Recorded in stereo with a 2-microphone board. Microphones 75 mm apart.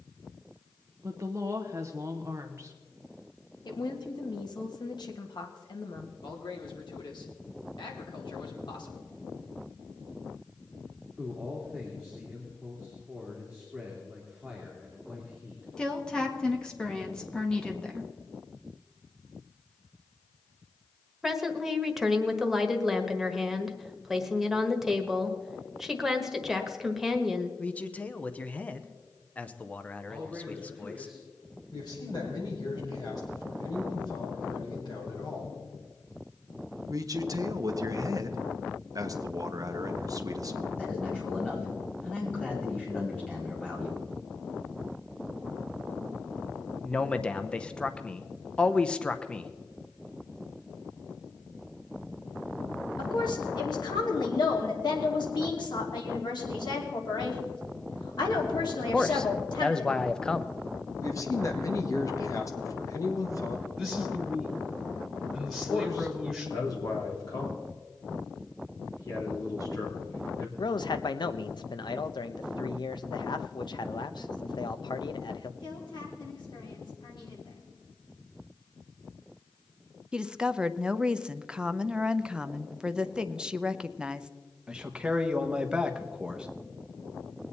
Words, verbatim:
But the law has long arms. It went through the measles and the chickenpox and the mumps. All grain was gratuitous. Agriculture was impossible. Through all things the impulse poured and spread like fire at white heat. Skill, tact, and experience are needed there. Presently, returning with the lighted lamp in her hand, placing it on the table, she glanced at Jack's companion. Read your tale with your head, asked the Water Adder in her sweetest voice. We have seen that many years passed before anyone thought of writing it down at all. Read your tale with your head, asked the Water Adder in her sweetest voice. That is natural enough, and I'm glad that you should understand their value. No, madame, they struck me. Always struck me. Of course, it was commonly known that Bender was being sought by universities and corporations. I know personally of several. That is why I have come. We have seen that many years passed before anyone thought this is the rule. And the slave revolution. That is why I have come. He added a little sternly. Rose had by no means been idle during the three years and a half which had elapsed since they all partied at Hill. Skill, tact, and experience are needed there. He discovered no reason, common or uncommon, for the things she recognized. I shall carry you on my back, of course.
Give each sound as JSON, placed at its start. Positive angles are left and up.
{"t": 1.0, "sound": "a woman speaking", "side_deg": -40, "distance_m": 0.9}
{"t": 3.6, "sound": "a woman speaking", "side_deg": 70, "distance_m": 1.7}
{"t": 6.2, "sound": "a man speaking", "side_deg": 90, "distance_m": 2.5}
{"t": 11.2, "sound": "a man speaking", "side_deg": 5, "distance_m": 3.0}
{"t": 15.8, "sound": "a woman speaking", "side_deg": 10, "distance_m": 1.6}
{"t": 21.2, "sound": "a woman speaking", "side_deg": -5, "distance_m": 1.3}
{"t": 27.6, "sound": "a man speaking", "side_deg": 20, "distance_m": 0.7}
{"t": 30.1, "sound": "a man speaking", "side_deg": -5, "distance_m": 3.5}
{"t": 31.7, "sound": "a man speaking", "side_deg": 65, "distance_m": 5.5}
{"t": 36.9, "sound": "a man speaking", "side_deg": -55, "distance_m": 0.9}
{"t": 40.8, "sound": "a man speaking", "side_deg": 15, "distance_m": 5.5}
{"t": 46.8, "sound": "a man speaking", "side_deg": 15, "distance_m": 0.7}
{"t": 53.0, "sound": "a woman speaking", "side_deg": 75, "distance_m": 2.5}
{"t": 58.9, "sound": "a man speaking", "side_deg": 10, "distance_m": 0.6}
{"t": 61.0, "sound": "a man speaking", "side_deg": 45, "distance_m": 1.6}
{"t": 63.8, "sound": "a man speaking", "side_deg": 0, "distance_m": 3.0}
{"t": 65.7, "sound": "a man speaking", "side_deg": 50, "distance_m": 3.0}
{"t": 70.6, "sound": "a man speaking", "side_deg": 75, "distance_m": 0.7}
{"t": 75.6, "sound": "a woman speaking", "side_deg": 85, "distance_m": 3.5}
{"t": 80.1, "sound": "a woman speaking", "side_deg": -10, "distance_m": 0.5}
{"t": 84.7, "sound": "a man speaking", "side_deg": -15, "distance_m": 1.1}